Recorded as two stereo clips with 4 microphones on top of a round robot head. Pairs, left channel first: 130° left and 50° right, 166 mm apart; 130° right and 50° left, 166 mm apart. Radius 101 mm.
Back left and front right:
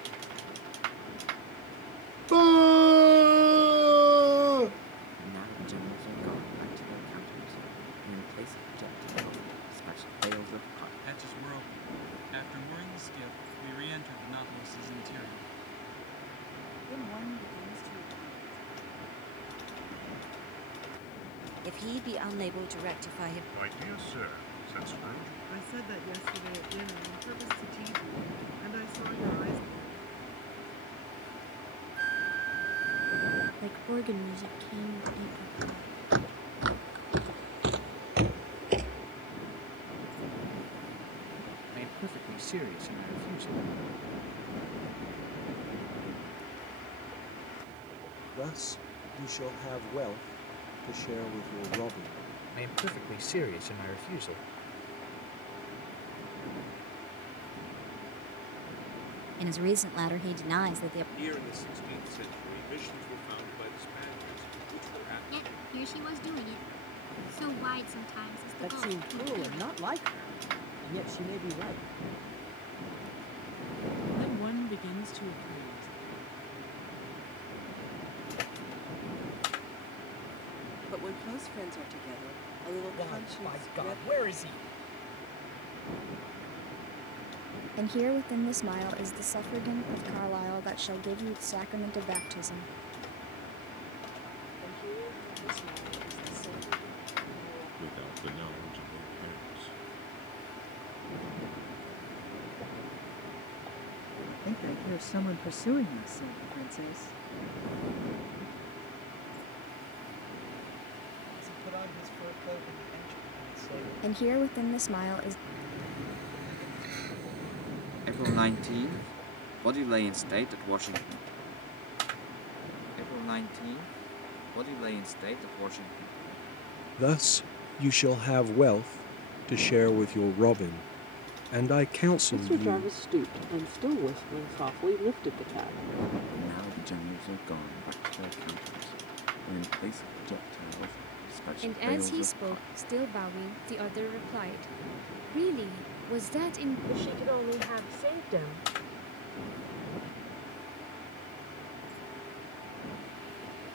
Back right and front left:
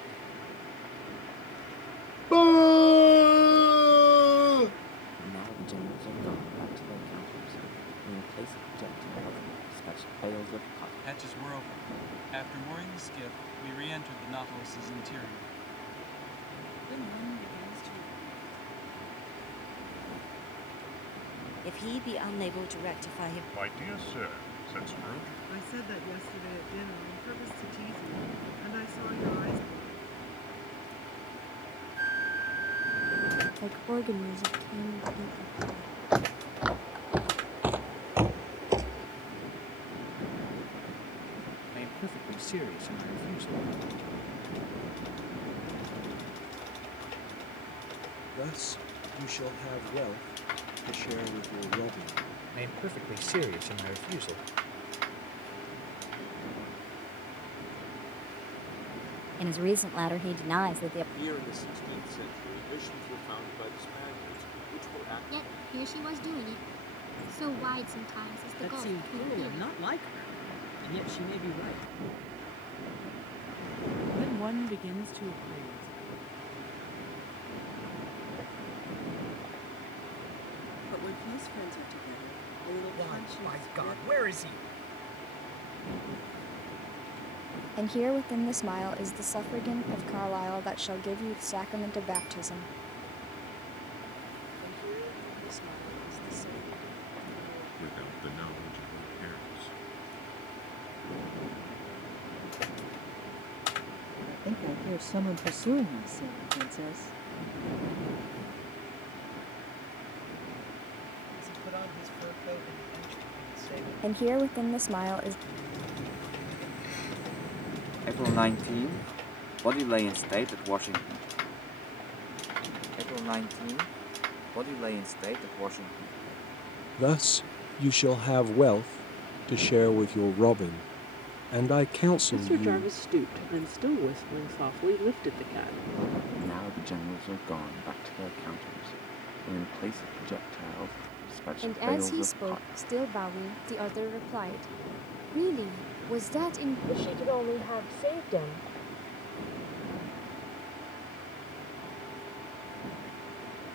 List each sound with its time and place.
2.3 s a scream: 45° right; by 4.8 s 130° right
5.2 s a man speaking: 65° right
11.0 s a man speaking: 40° right
16.9 s a woman speaking: 155° right
21.6 s a woman speaking: 85° right
23.5 s a man speaking: 45° right
25.5 s a woman speaking: 90° right
32.0 s a flute: 25° right
33.6 s a woman speaking: 20° right
35.0 s footsteps: 35° right; by 39.1 s 10° right
41.7 s a man speaking: 85° right
48.3 s a man speaking: 160° right
52.5 s a man speaking: 90° left
59.4 s a woman speaking: 30° right
61.2 s a man speaking: 165° left
65.3 s a woman speaking: 120° left
68.6 s a man speaking: 125° right
74.2 s a woman speaking: 130° left
80.9 s a woman speaking: 140° right
83.0 s a man speaking: 75° left
87.8 s a woman speaking: 35° right
92.2 s a bell: 40° left
94.6 s a woman speaking: 70° left
97.8 s a man speaking: 110° right
104.3 s a woman speaking: 110° left
111.4 s a man speaking: straight ahead
114.0 s a woman speaking: 130° left
115.5 s a sliding door: 85° right
118.1 s a man speaking: 50° right
123.0 s a man speaking: 125° left
127.0 s a man speaking: 170° left
132.3 s a woman speaking: 10° left
136.3 s a man speaking: 145° left
141.6 s a woman speaking: 20° right
146.9 s a woman speaking: 65° right